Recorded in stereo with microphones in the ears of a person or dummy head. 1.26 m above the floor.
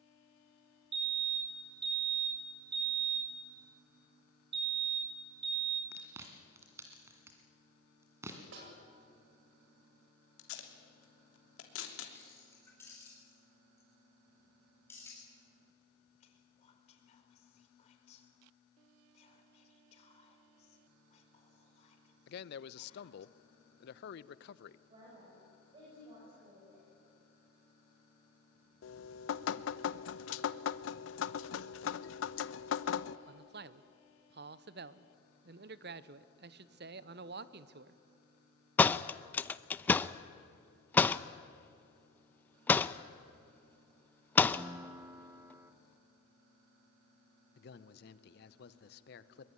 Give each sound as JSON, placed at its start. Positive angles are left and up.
{"t": 0.9, "sound": "a fire alarm", "side_deg": -30, "distance_m": 4.0}
{"t": 5.9, "sound": "chewing", "side_deg": -15, "distance_m": 1.7}
{"t": 8.5, "sound": "a snare drum", "side_deg": -80, "distance_m": 7.5}
{"t": 10.4, "sound": "tape being pulled", "side_deg": 85, "distance_m": 3.0}
{"t": 12.2, "sound": "keys jangling", "side_deg": 15, "distance_m": 6.5}
{"t": 16.2, "sound": "whispering", "side_deg": 40, "distance_m": 5.5}
{"t": 22.3, "sound": "a man speaking", "side_deg": 65, "distance_m": 0.7}
{"t": 24.9, "sound": "a woman speaking", "side_deg": -30, "distance_m": 7.0}
{"t": 28.8, "sound": "dripping", "side_deg": 75, "distance_m": 0.8}
{"t": 33.3, "sound": "a man speaking", "side_deg": -50, "distance_m": 0.7}
{"t": 38.8, "sound": "a door slam", "side_deg": 15, "distance_m": 0.6}
{"t": 44.5, "sound": "a piano", "side_deg": -15, "distance_m": 1.0}
{"t": 47.5, "sound": "a man speaking", "side_deg": 60, "distance_m": 1.1}